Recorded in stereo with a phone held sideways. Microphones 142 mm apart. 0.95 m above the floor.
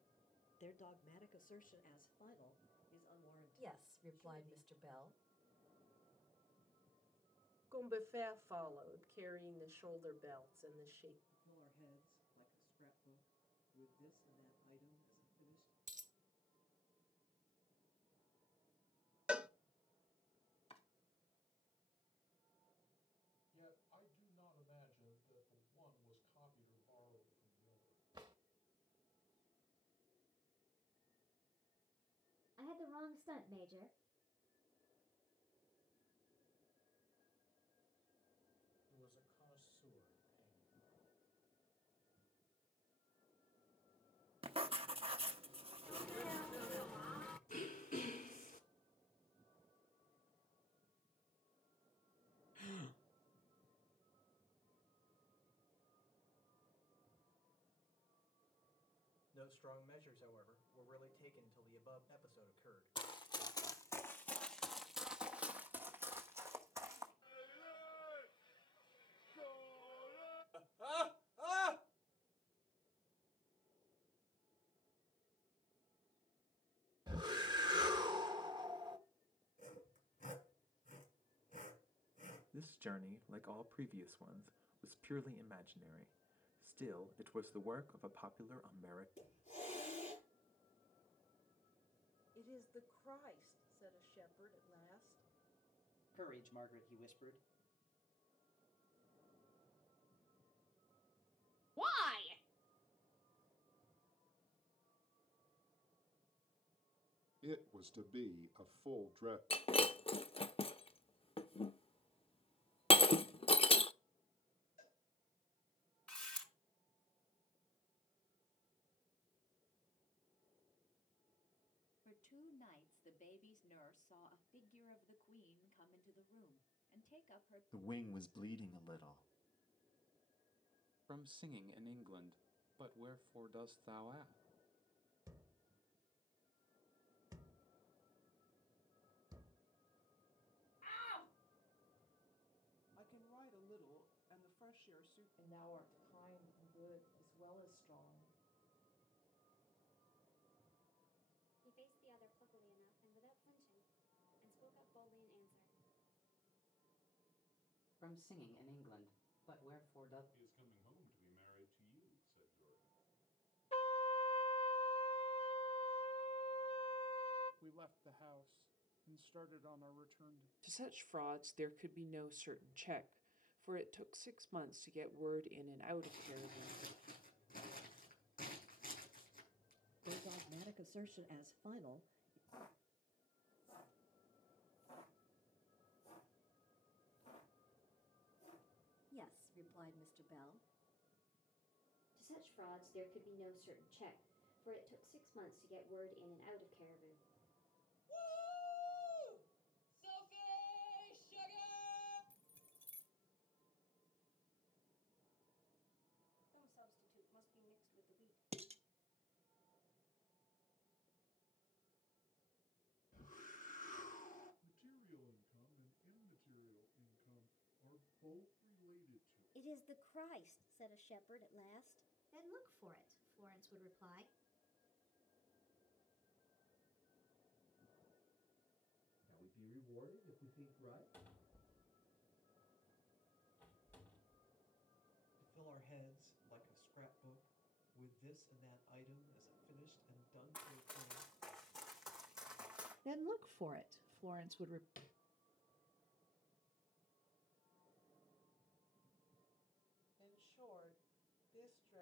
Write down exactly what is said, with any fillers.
Their dogmatic assertion as final is unwarranted. Yes, replied Mister Bell. Combeferre followed, carrying the shoulder belts and the shape. Pull our heads like a scrapbook with this and that item as a finished. Yet I do not imagine that the one was copied or borrowed from the other. I had the wrong stunt, Major. He was a connoisseur in painting. No strong measures, however, were really taken until the above episode occurred. Ah! Ah! This journey, like all previous ones, was purely imaginary. Still, it was the work of a popular American. It is the Christ, said a shepherd at last. Courage, Margaret, he whispered. Why? It was to be a full dress. For two nights, the baby's nurse saw a figure of the queen come into the room and take up her... The wing was bleeding a little. From singing in England, but wherefore dost thou ask? Ow! I can ride a little, and the fresh air suit... And thou art kind and good, as well as strong. He faced the other pluckily enough and without flinching, and spoke up boldly in answer. From singing in England, but wherefore doth... He is coming home to be married to you, said Jordan. We left the house and started on our return to... To such frauds there could be no certain check, for it took six months to get word in and out of Caravan. Their dogmatic assertion as final. Yes, replied Mister Bell. To such frauds there could be no certain check, for it took six months to get word in and out of Caravan. Woo! Sophie! Sugar! Some substitute must be mixed with the wheat. Material income and immaterial income are both related to... It is the Christ, said a shepherd at last. Then look for it, Florence would reply. Shall we be rewarded if we think right? To fill our heads like a scrapbook with this and that item as a finished and done for thing. Then look for it, Florence would reply. In short, this dress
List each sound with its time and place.
0.6 s a man speaking: 55° left (ahead or behind), 0.7 m; by 4.6 s 85° left, 2.5 m
3.6 s a woman speaking: centre (ahead or behind), 3.5 m
7.7 s a woman speaking: 20° right (ahead or behind), 1.7 m
11.3 s a man speaking: 85° left, 9 m
15.9 s a dropped coin: 60° right (ahead or behind), 0.9 m
19.3 s a cowbell: 10° right (ahead or behind), 0.7 m
20.7 s chopping: 45° left (ahead or behind), 1.6 m
23.5 s a man speaking: 55° left (ahead or behind), 6 m
28.1 s a drawer: 30° right (ahead or behind), 1.5 m
32.6 s a woman speaking: 25° right (ahead or behind), 2 m
38.9 s a man speaking: 35° left (ahead or behind), 4.5 m
44.4 s writing: 40° right (ahead or behind), 0.8 m
45.9 s a sneeze: 15° left (ahead or behind), 0.6 m
47.5 s throat clearing: 75° left (ahead or behind), 2 m
52.5 s a gasp: 65° left (ahead or behind), 1.6 m
59.3 s a man speaking: 35° left (ahead or behind), 3.5 m
63.0 s running footsteps: 35° left (ahead or behind), 1.1 m; by 67.1 s 20° right (ahead or behind), 2 m
67.2 s singing: 30° left (ahead or behind), 0.5 m
70.5 s a scream: centre (ahead or behind), 3 m
77.1 s a whoosh: 30° right (ahead or behind), 1.3 m
79.6 s sawing: 70° left (ahead or behind), 6.5 m
82.5 s a man speaking: 15° right (ahead or behind), 1.2 m
89.2 s a hiss: 55° left (ahead or behind), 6 m
92.3 s a woman speaking: 20° left (ahead or behind), 3 m
96.1 s a man speaking: 60° left (ahead or behind), 2 m
101.8 s a shout: centre (ahead or behind), 0.9 m
107.4 s a man speaking: 40° right (ahead or behind), 1.3 m
109.5 s breaking glass: 40° left (ahead or behind), 0.6 m
114.8 s a cowbell: 80° left, 4 m
116.1 s a camera shutter: 5° left (ahead or behind), 3.5 m
122.0 s a woman speaking: 60° left (ahead or behind), 1.8 m
127.7 s a man speaking: 30° left (ahead or behind), 1.1 m
131.1 s a man speaking: 35° right (ahead or behind), 0.8 m
135.3 s a thud: 25° right (ahead or behind), 0.7 m
140.8 s a shout: 80° left, 2.5 m
143.0 s a woman speaking: 35° left (ahead or behind), 2.5 m
145.4 s a woman speaking: 70° left (ahead or behind), 2.0 m
151.6 s a woman speaking: 70° left (ahead or behind), 4 m
158.0 s a man speaking: 35° left (ahead or behind), 2.5 m
160.3 s a man speaking: 80° left, 6 m
163.7 s a trumpet: 45° left (ahead or behind), 0.9 m
167.6 s a man speaking: 35° right (ahead or behind), 0.9 m
170.6 s a woman speaking: 65° right (ahead or behind), 0.8 m
176.0 s crumpling: 80° left, 7.5 m
180.1 s a man speaking: 65° right (ahead or behind), 0.6 m
182.5 s footsteps: 30° left (ahead or behind), 3 m; by 188.7 s 55° left (ahead or behind), 6 m
189.1 s a woman speaking: 15° left (ahead or behind), 2.5 m
192.2 s a woman speaking: 70° left (ahead or behind), 3 m
198.1 s a shout: 80° left, 4.5 m
202.3 s keys jangling: 15° left (ahead or behind), 0.6 m
206.5 s a woman speaking: 65° left (ahead or behind), 6 m
208.5 s dishes clattering: 50° right (ahead or behind), 0.7 m
213.1 s a whoosh: 65° left (ahead or behind), 1.4 m
214.6 s a man speaking: 85° left, 7 m
219.6 s a woman speaking: 55° left (ahead or behind), 1.1 m
222.3 s a woman speaking: 10° right (ahead or behind), 3.5 m
229.3 s a man speaking: 80° left, 5.5 m
231.1 s a cupboard door: 15° left (ahead or behind), 3.5 m
235.4 s a man speaking: 75° left (ahead or behind), 4.5 m
240.5 s running footsteps: 10° left (ahead or behind), 4 m; by 242.9 s 10° right (ahead or behind), 3 m
243.1 s a woman speaking: 55° right (ahead or behind), 0.5 m
245.0 s tapping: 70° left (ahead or behind), 1.2 m
250.2 s a woman speaking: 40° left (ahead or behind), 5 m